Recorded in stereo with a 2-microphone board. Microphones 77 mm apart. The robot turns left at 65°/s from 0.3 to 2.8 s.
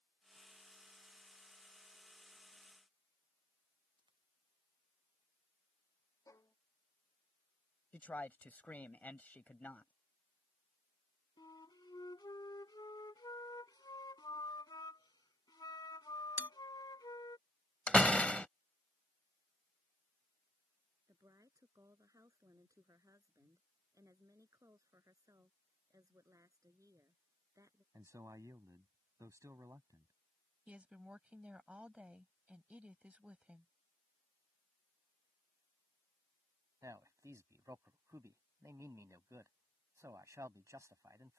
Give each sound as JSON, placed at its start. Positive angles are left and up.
{"t": 4.0, "sound": "a dropped coin", "side_deg": -85}
{"t": 6.3, "sound": "a violin", "side_deg": 45}
{"t": 7.9, "sound": "a man speaking", "side_deg": 25}
{"t": 11.4, "sound": "a flute", "side_deg": 65}
{"t": 16.4, "sound": "a bell", "side_deg": -25}
{"t": 17.9, "sound": "a door slam", "side_deg": 15}
{"t": 21.1, "sound": "a woman speaking", "side_deg": -45}
{"t": 27.9, "sound": "a man speaking", "side_deg": -45}
{"t": 30.7, "sound": "a woman speaking", "side_deg": -15}
{"t": 36.8, "sound": "a man speaking", "side_deg": -40}